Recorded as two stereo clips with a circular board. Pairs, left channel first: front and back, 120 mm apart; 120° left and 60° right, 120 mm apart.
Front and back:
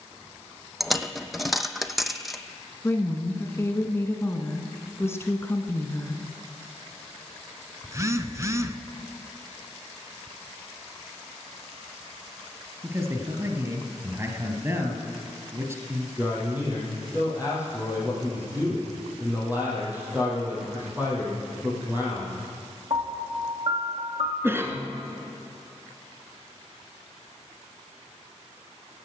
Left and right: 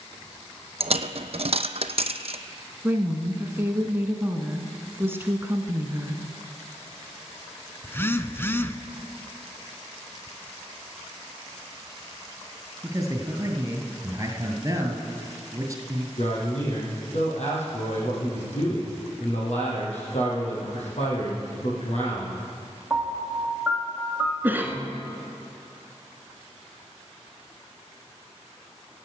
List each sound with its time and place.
0.8 s a dropped coin: 90° right, 0.7 m
2.8 s a woman speaking: 25° right, 1.2 m
7.8 s a phone buzzing: 165° left, 0.7 m
12.8 s a man speaking: 120° right, 2.5 m
16.2 s a man speaking: 105° left, 5 m
22.9 s a piano: 145° right, 2.5 m
24.4 s a cough: 125° right, 1.5 m